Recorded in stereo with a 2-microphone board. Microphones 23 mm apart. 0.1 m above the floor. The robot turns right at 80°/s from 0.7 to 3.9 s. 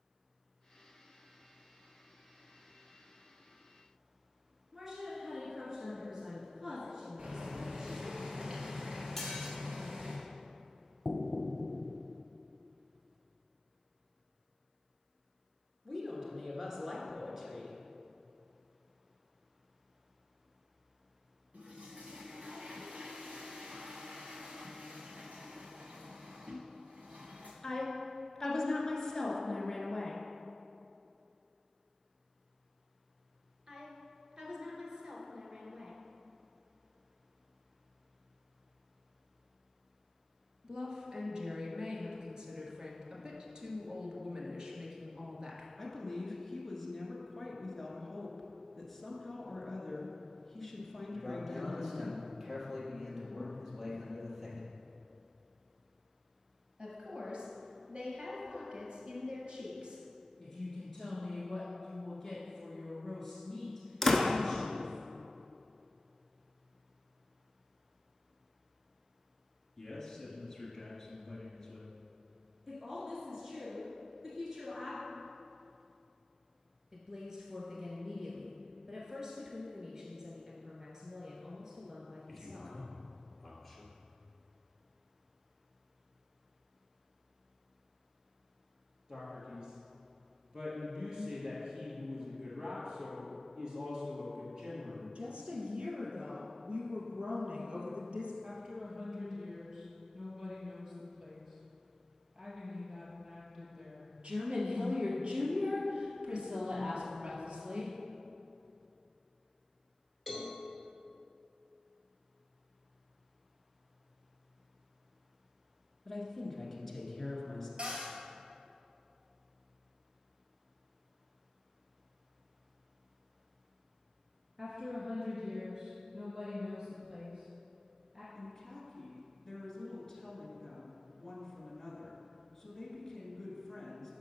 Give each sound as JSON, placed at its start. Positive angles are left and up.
{"t": 4.7, "sound": "a woman speaking", "side_deg": -20, "distance_m": 1.4}
{"t": 7.2, "sound": "boiling", "side_deg": -45, "distance_m": 1.7}
{"t": 9.2, "sound": "dishes clattering", "side_deg": 10, "distance_m": 1.8}
{"t": 11.1, "sound": "knocking", "side_deg": 10, "distance_m": 1.1}
{"t": 15.8, "sound": "a woman speaking", "side_deg": -20, "distance_m": 1.4}
{"t": 21.5, "sound": "a toilet flushing", "side_deg": -65, "distance_m": 1.4}
{"t": 27.6, "sound": "a woman speaking", "side_deg": 30, "distance_m": 1.2}
{"t": 33.7, "sound": "a woman speaking", "side_deg": -35, "distance_m": 1.6}
{"t": 40.6, "sound": "a woman speaking", "side_deg": -35, "distance_m": 1.4}
{"t": 45.8, "sound": "a woman speaking", "side_deg": 5, "distance_m": 1.2}
{"t": 51.1, "sound": "a man speaking", "side_deg": -15, "distance_m": 2.5}
{"t": 56.8, "sound": "a woman speaking", "side_deg": -45, "distance_m": 1.9}
{"t": 60.4, "sound": "a woman speaking", "side_deg": 5, "distance_m": 1.3}
{"t": 64.0, "sound": "a door slam", "side_deg": 15, "distance_m": 0.8}
{"t": 69.8, "sound": "a man speaking", "side_deg": 25, "distance_m": 1.9}
{"t": 72.7, "sound": "a woman speaking", "side_deg": -20, "distance_m": 1.6}
{"t": 76.9, "sound": "a woman speaking", "side_deg": -25, "distance_m": 1.3}
{"t": 82.3, "sound": "a man speaking", "side_deg": 5, "distance_m": 1.8}
{"t": 89.1, "sound": "a man speaking", "side_deg": -35, "distance_m": 2.5}
{"t": 95.2, "sound": "a woman speaking", "side_deg": -55, "distance_m": 2.0}
{"t": 98.4, "sound": "a woman speaking", "side_deg": -25, "distance_m": 2.0}
{"t": 104.2, "sound": "a woman speaking", "side_deg": -50, "distance_m": 1.9}
{"t": 110.3, "sound": "a cowbell", "side_deg": 0, "distance_m": 1.4}
{"t": 116.0, "sound": "a woman speaking", "side_deg": 5, "distance_m": 1.3}
{"t": 117.8, "sound": "a cupboard door", "side_deg": -55, "distance_m": 1.2}
{"t": 124.6, "sound": "a woman speaking", "side_deg": -20, "distance_m": 2.0}
{"t": 128.3, "sound": "a woman speaking", "side_deg": 20, "distance_m": 1.7}